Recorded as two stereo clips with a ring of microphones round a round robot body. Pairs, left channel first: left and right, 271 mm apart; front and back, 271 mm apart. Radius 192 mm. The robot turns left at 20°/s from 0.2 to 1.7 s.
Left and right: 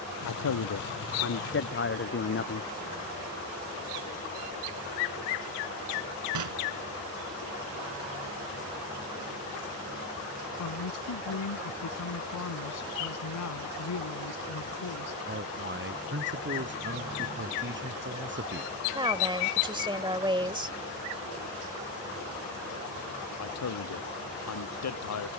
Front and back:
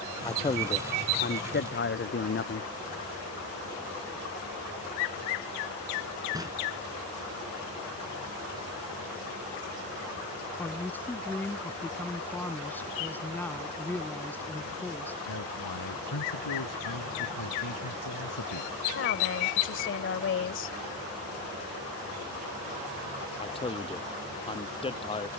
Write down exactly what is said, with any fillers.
I tell you this, I'm dead tired of doing nothing. A risky dream of becoming farmers was now realized in full. Apply principles of the Cartesian philosophy. How then could you stand our ways? I tell you this, I'm dead tired.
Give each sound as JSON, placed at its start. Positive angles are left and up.
{"t": 0.2, "sound": "a man speaking", "azimuth_deg": 75}
{"t": 6.3, "sound": "knocking", "azimuth_deg": -100}
{"t": 10.6, "sound": "a woman speaking", "azimuth_deg": 85}
{"t": 15.2, "sound": "a man speaking", "azimuth_deg": -45}
{"t": 18.9, "sound": "a woman speaking", "azimuth_deg": -25}
{"t": 23.4, "sound": "a man speaking", "azimuth_deg": 70}